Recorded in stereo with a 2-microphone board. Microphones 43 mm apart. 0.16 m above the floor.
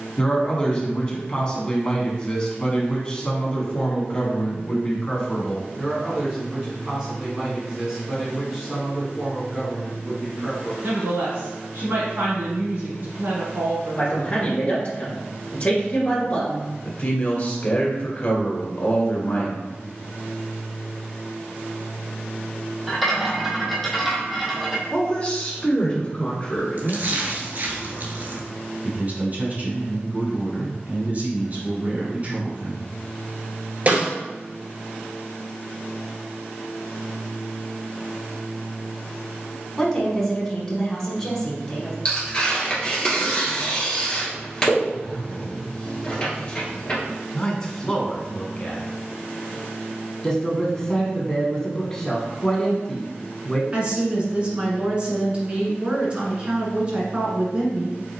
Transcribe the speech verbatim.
There are others in which it possibly might exist, but in which some other form of government would be preferable. There are others in which it possibly might exist, but in which some other form of government would be preferable. Nevertheless, she might find it amusing to plan a fall for My companion made up to him, and taking him by the button, the females scattered for cover with all their might. All this spirit of contrariness. His digestion in good order and disease will rarely trouble him. One day a visitor came to the house of Jesse, David. Ninth floor to look at. Just over the side of the bed was a bookshelf, quite empty. Wait. As soon as this my lord said unto me words on account of which I thought within me,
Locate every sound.
0.2 s a man speaking: 25° left (ahead or behind), 1.1 m
5.8 s a man speaking: 15° right (ahead or behind), 1.4 m
10.8 s a woman speaking: 50° right (ahead or behind), 1.7 m
13.9 s a man speaking: 35° left (ahead or behind), 2.0 m
16.9 s a man speaking: 45° left (ahead or behind), 1.4 m
22.9 s a rattle: centre (ahead or behind), 1.1 m
24.9 s a woman speaking: 35° left (ahead or behind), 1.6 m
26.8 s a splash: 45° right (ahead or behind), 0.7 m
28.8 s a man speaking: 40° right (ahead or behind), 1.6 m
33.9 s a snare drum: 35° right (ahead or behind), 2 m
39.8 s a woman speaking: 10° left (ahead or behind), 1.1 m
42.0 s tearing paper: 25° left (ahead or behind), 2 m
47.3 s a man speaking: 15° left (ahead or behind), 1.1 m
50.2 s a man speaking: 10° left (ahead or behind), 1.0 m
53.7 s a woman speaking: 30° right (ahead or behind), 1.5 m